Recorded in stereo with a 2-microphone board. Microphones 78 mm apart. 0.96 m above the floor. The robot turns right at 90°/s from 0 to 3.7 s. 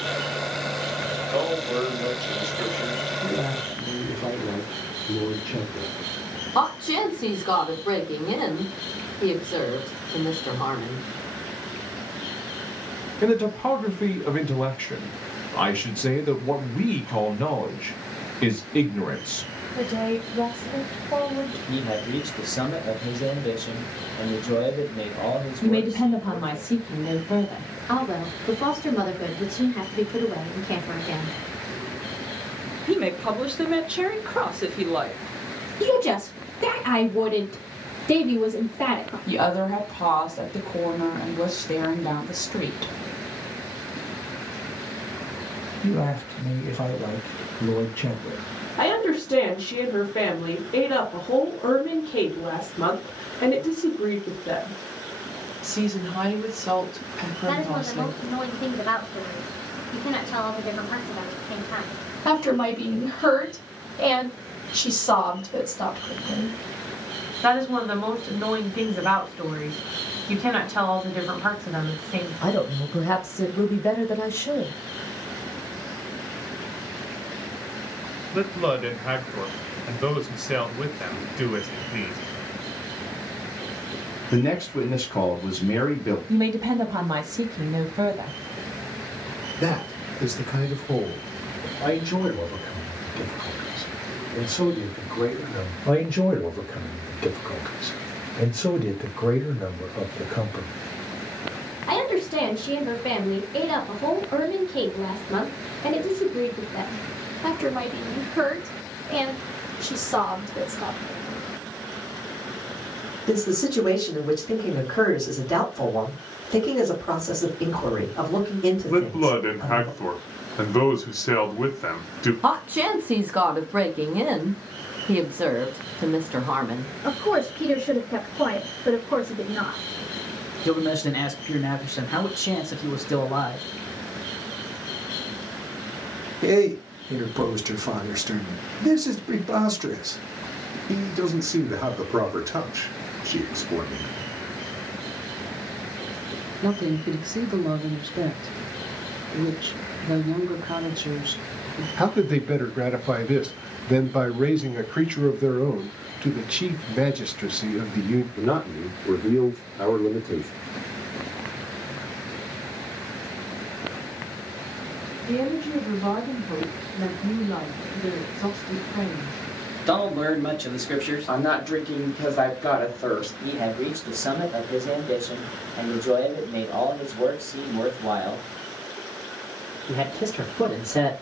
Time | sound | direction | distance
1.3 | a man speaking | 140° right | 1.3 m
3.2 | a man speaking | 70° left | 2.0 m
6.5 | a woman speaking | 75° left (ahead or behind) | 1.2 m
13.2 | a man speaking | 15° left (ahead or behind) | 0.8 m
19.8 | a woman speaking | 15° left (ahead or behind) | 0.6 m
21.7 | a man speaking | 60° left (ahead or behind) | 0.9 m
25.6 | a woman speaking | 30° left (ahead or behind) | 1.2 m
27.9 | a woman speaking | 35° left (ahead or behind) | 1.5 m
32.9 | a woman speaking | 15° right (ahead or behind) | 0.5 m
35.8 | a woman speaking | 35° left (ahead or behind) | 1.2 m
39.3 | a woman speaking | 55° left (ahead or behind) | 1.0 m
45.8 | a man speaking | 30° left (ahead or behind) | 0.9 m
48.8 | a woman speaking | 80° left | 1.3 m
55.6 | a woman speaking | 5° right (ahead or behind) | 1.1 m
57.5 | a woman speaking | 80° left | 1.1 m
62.2 | a woman speaking | 65° left (ahead or behind) | 1.6 m
67.4 | a woman speaking | 5° right (ahead or behind) | 1.6 m
72.4 | a woman speaking | 35° left (ahead or behind) | 0.8 m
78.3 | a man speaking | 5° right (ahead or behind) | 0.6 m
84.3 | a man speaking | 40° left (ahead or behind) | 0.6 m
86.3 | a woman speaking | 50° right (ahead or behind) | 0.7 m
89.6 | a man speaking | 30° left (ahead or behind) | 1.7 m
91.8 | a man speaking | 65° left (ahead or behind) | 1.5 m
95.8 | a man speaking | 20° left (ahead or behind) | 0.7 m
101.9 | a woman speaking | 75° left (ahead or behind) | 1.6 m
107.4 | a woman speaking | 5° right (ahead or behind) | 1.5 m
113.3 | a man speaking | 55° left (ahead or behind) | 2 m
118.9 | a man speaking | 45° left (ahead or behind) | 0.7 m
122.4 | a woman speaking | 20° right (ahead or behind) | 0.6 m
127.0 | a woman speaking | 15° left (ahead or behind) | 1.2 m
130.7 | a man speaking | 40° left (ahead or behind) | 0.7 m
136.4 | a man speaking | 50° right (ahead or behind) | 0.7 m
140.9 | a man speaking | 40° right (ahead or behind) | 0.7 m
146.6 | a woman speaking | 65° right (ahead or behind) | 0.6 m
152.0 | a man speaking | 15° right (ahead or behind) | 0.5 m
158.3 | a man speaking | 40° left (ahead or behind) | 1.3 m
165.3 | a woman speaking | 45° left (ahead or behind) | 1.7 m
169.9 | a man speaking | 5° left (ahead or behind) | 1.2 m
171.3 | a woman speaking | 55° left (ahead or behind) | 1.3 m
173.4 | a man speaking | 35° right (ahead or behind) | 1.0 m
179.9 | a man speaking | 40° left (ahead or behind) | 1.9 m